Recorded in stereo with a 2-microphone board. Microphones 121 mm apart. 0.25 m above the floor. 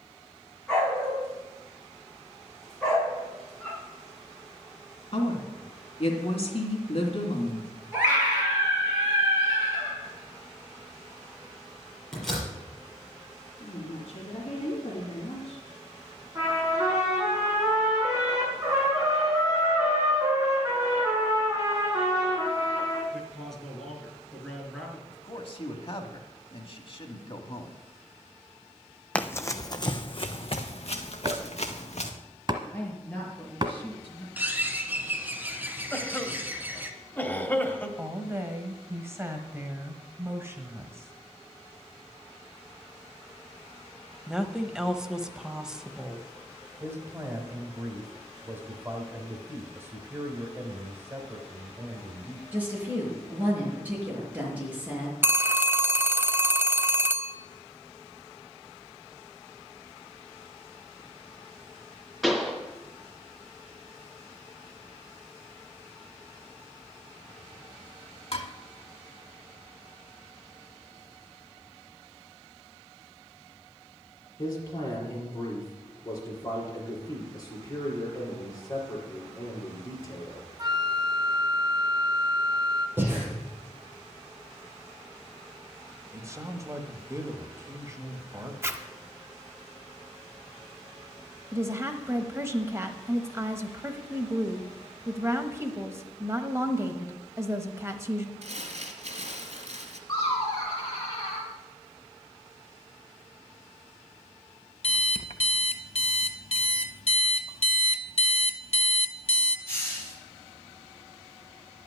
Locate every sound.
0.7 s a dog barking: 5° left (ahead or behind), 5 m
5.1 s a woman speaking: 55° left (ahead or behind), 2.5 m
7.9 s a scream: 15° right (ahead or behind), 5.5 m
12.1 s a door slam: 5° left (ahead or behind), 5.5 m
13.6 s a woman speaking: 55° left (ahead or behind), 2 m
16.4 s a trumpet: 25° right (ahead or behind), 6.5 m
23.1 s a man speaking: 5° left (ahead or behind), 3.5 m
25.1 s a man speaking: 45° left (ahead or behind), 1.6 m
29.1 s running footsteps: 10° left (ahead or behind), 0.6 m; by 32.1 s 65° left (ahead or behind), 2 m
31.2 s chopping: 40° right (ahead or behind), 1.2 m
32.7 s a woman speaking: 15° left (ahead or behind), 5.5 m
34.4 s a bird: 15° right (ahead or behind), 1.0 m
35.9 s a cough: 15° left (ahead or behind), 1.3 m
38.0 s a woman speaking: 20° right (ahead or behind), 1.6 m
44.3 s a woman speaking: 5° right (ahead or behind), 1.0 m
46.8 s a man speaking: 25° right (ahead or behind), 1.7 m
52.5 s a woman speaking: 15° right (ahead or behind), 5.5 m
55.2 s a phone ringing: 20° right (ahead or behind), 0.6 m
62.2 s a pop: centre (ahead or behind), 4 m
68.3 s dishes clattering: 50° left (ahead or behind), 1.2 m
74.4 s a man speaking: 30° left (ahead or behind), 4.5 m
80.6 s a flute: 35° right (ahead or behind), 0.8 m
83.0 s breathing: 20° right (ahead or behind), 4 m
86.1 s a man speaking: 25° right (ahead or behind), 1.2 m
88.6 s a zipper: 20° right (ahead or behind), 1.1 m
91.5 s a woman speaking: 25° right (ahead or behind), 1.1 m
98.4 s crumpling: 70° right (ahead or behind), 2.5 m
100.1 s laughter: 35° left (ahead or behind), 2.0 m
104.8 s an alarm clock: 55° left (ahead or behind), 0.6 m
109.7 s a hiss: 25° left (ahead or behind), 4 m